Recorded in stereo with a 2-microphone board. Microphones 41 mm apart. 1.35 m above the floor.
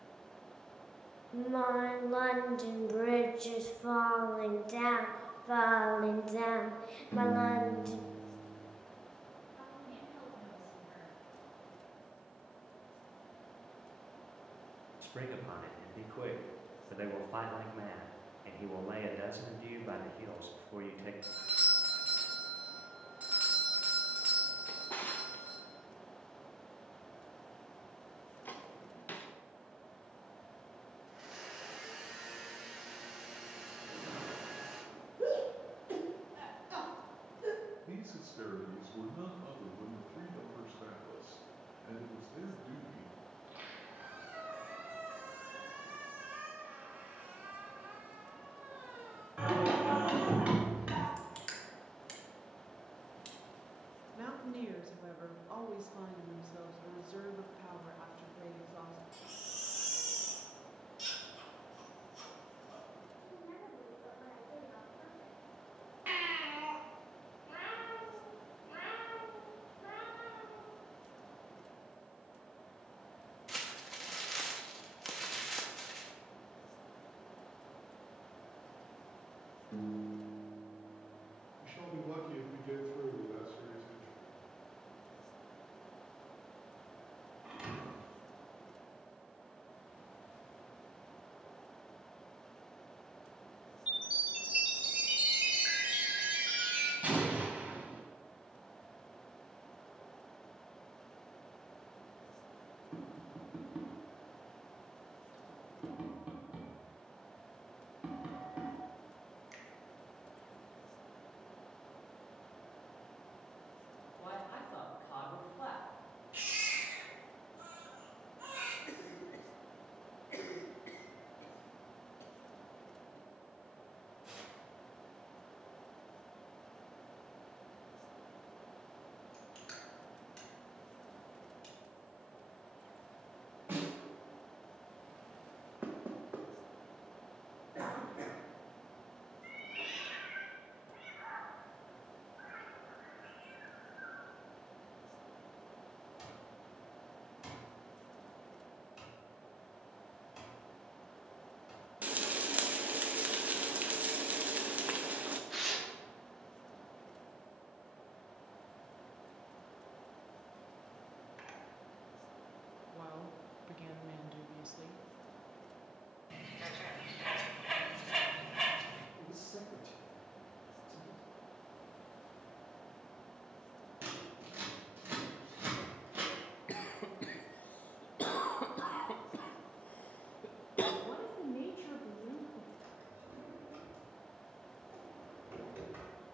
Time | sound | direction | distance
1.3 | singing | 10° left (ahead or behind) | 0.5 m
7.1 | a piano | 80° left | 1.2 m
9.6 | a woman speaking | centre (ahead or behind) | 2.5 m
15.0 | a man speaking | 65° right (ahead or behind) | 0.9 m
21.2 | a doorbell | 30° right (ahead or behind) | 1.3 m
24.7 | a drawer | 45° left (ahead or behind) | 0.6 m
31.1 | a blender | 5° right (ahead or behind) | 0.9 m
33.8 | a whoosh | 25° right (ahead or behind) | 0.6 m
35.2 | a shout | 50° right (ahead or behind) | 1.3 m
37.9 | a man speaking | 55° right (ahead or behind) | 0.7 m
43.3 | a squeak | 50° right (ahead or behind) | 1.3 m
49.4 | singing | 40° right (ahead or behind) | 2.5 m
51.2 | crushing | 20° left (ahead or behind) | 1.0 m
54.1 | a woman speaking | 30° right (ahead or behind) | 0.8 m
59.1 | a baby crying | centre (ahead or behind) | 2.5 m
63.2 | a woman speaking | 65° left (ahead or behind) | 2 m
66.1 | a baby crying | 55° right (ahead or behind) | 1.4 m
67.4 | a cat meowing | 55° left (ahead or behind) | 1.7 m
73.5 | crumpling | centre (ahead or behind) | 0.8 m
79.7 | a piano | 40° left (ahead or behind) | 0.7 m
81.6 | a man speaking | 25° right (ahead or behind) | 1.5 m
87.4 | a thud | 20° right (ahead or behind) | 2.0 m
93.9 | a chime | 40° right (ahead or behind) | 2.5 m
97.0 | an explosion | 45° right (ahead or behind) | 1.6 m
102.9 | tapping | 25° right (ahead or behind) | 1.2 m
109.5 | a finger snap | centre (ahead or behind) | 1.1 m
114.2 | a man speaking | 60° left (ahead or behind) | 1.9 m
116.3 | a baby crying | 60° right (ahead or behind) | 1.5 m
118.9 | a cough | 80° left | 0.8 m
124.2 | tearing paper | 15° right (ahead or behind) | 1.5 m
129.3 | crushing | 15° left (ahead or behind) | 2.5 m
133.7 | a snare drum | 65° right (ahead or behind) | 2.5 m
135.8 | knocking | 55° right (ahead or behind) | 0.8 m
137.8 | a cough | 55° right (ahead or behind) | 1.6 m
139.4 | a cat meowing | 15° right (ahead or behind) | 0.7 m
146.2 | an alarm clock | 5° right (ahead or behind) | 2 m
152.0 | frying | 40° right (ahead or behind) | 0.5 m
155.5 | tearing paper | 10° right (ahead or behind) | 1.0 m
161.4 | a camera shutter | 20° right (ahead or behind) | 0.8 m
162.9 | a woman speaking | 25° right (ahead or behind) | 0.6 m
166.3 | a bird | centre (ahead or behind) | 0.9 m
169.2 | a man speaking | 25° left (ahead or behind) | 2.5 m
174.0 | scissors | 65° right (ahead or behind) | 1.6 m
176.7 | a cough | 45° left (ahead or behind) | 0.6 m
181.0 | a woman speaking | 70° left (ahead or behind) | 0.5 m
182.8 | a drawer | 70° right (ahead or behind) | 2.5 m